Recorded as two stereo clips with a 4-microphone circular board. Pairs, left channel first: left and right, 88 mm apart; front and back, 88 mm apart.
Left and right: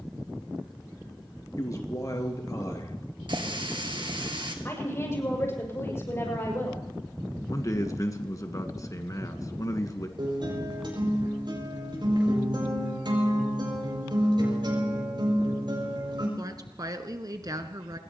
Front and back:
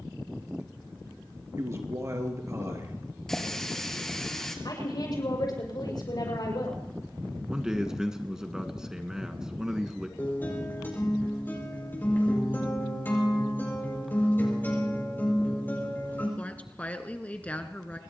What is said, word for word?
He was wild-eyed. I can hand you over to the police whenever I will. One day, as Vincent was about to say Mass, one of these liquid... Florence quietly laid down her record.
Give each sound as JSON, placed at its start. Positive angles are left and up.
{"t": 1.6, "sound": "a man speaking", "azimuth_deg": 130, "distance_m": 3.0}
{"t": 3.3, "sound": "a running tap", "azimuth_deg": -85, "distance_m": 2.0}
{"t": 4.7, "sound": "a woman speaking", "azimuth_deg": 30, "distance_m": 7.0}
{"t": 7.5, "sound": "a man speaking", "azimuth_deg": 100, "distance_m": 1.8}
{"t": 10.2, "sound": "a guitar", "azimuth_deg": -65, "distance_m": 6.0}
{"t": 16.4, "sound": "a woman speaking", "azimuth_deg": -70, "distance_m": 1.7}